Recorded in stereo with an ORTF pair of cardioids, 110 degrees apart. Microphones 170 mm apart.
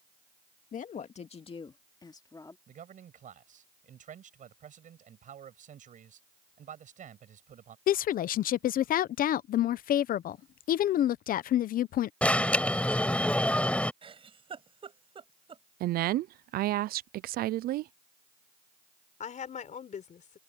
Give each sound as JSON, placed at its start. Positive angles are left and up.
{"t": 0.7, "sound": "a woman speaking", "azimuth_deg": 55}
{"t": 2.7, "sound": "a man speaking", "azimuth_deg": -50}
{"t": 7.9, "sound": "a woman speaking", "azimuth_deg": 55}
{"t": 12.2, "sound": "an alarm", "azimuth_deg": 5}
{"t": 14.0, "sound": "a giggle", "azimuth_deg": -30}
{"t": 15.8, "sound": "a woman speaking", "azimuth_deg": -60}
{"t": 19.2, "sound": "a woman speaking", "azimuth_deg": 45}